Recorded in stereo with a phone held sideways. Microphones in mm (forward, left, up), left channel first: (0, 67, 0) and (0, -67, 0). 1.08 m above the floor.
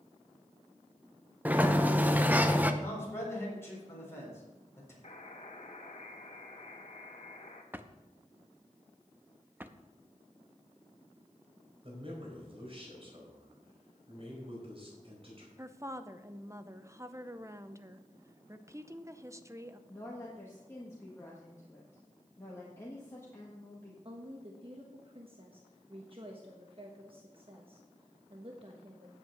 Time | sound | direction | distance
1.4 | a sliding door | 10° right (ahead or behind) | 0.7 m
2.8 | a man speaking | 20° left (ahead or behind) | 4.5 m
5.0 | a buzzer | 60° left (ahead or behind) | 1.7 m
7.7 | a drawer | 15° right (ahead or behind) | 0.6 m
11.8 | a man speaking | 45° right (ahead or behind) | 4.5 m
15.6 | a woman speaking | 20° right (ahead or behind) | 0.6 m
19.9 | a woman speaking | 20° left (ahead or behind) | 1.7 m
24.1 | a woman speaking | 45° right (ahead or behind) | 1.2 m